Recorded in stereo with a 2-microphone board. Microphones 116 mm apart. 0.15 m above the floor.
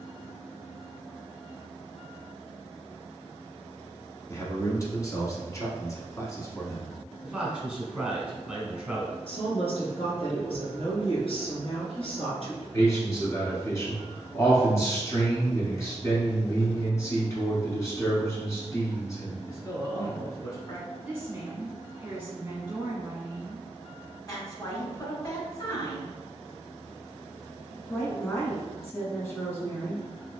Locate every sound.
4.3 s a man speaking: 25° left (ahead or behind), 1.1 m
7.2 s a man speaking: 10° right (ahead or behind), 1.1 m
9.3 s a woman speaking: 55° left (ahead or behind), 1.7 m
12.7 s a man speaking: 25° left (ahead or behind), 1.6 m
19.5 s a man speaking: 30° left (ahead or behind), 1.6 m
21.0 s a woman speaking: 15° right (ahead or behind), 1.5 m
24.3 s a woman speaking: 35° left (ahead or behind), 1.5 m
27.9 s a woman speaking: 20° left (ahead or behind), 1.4 m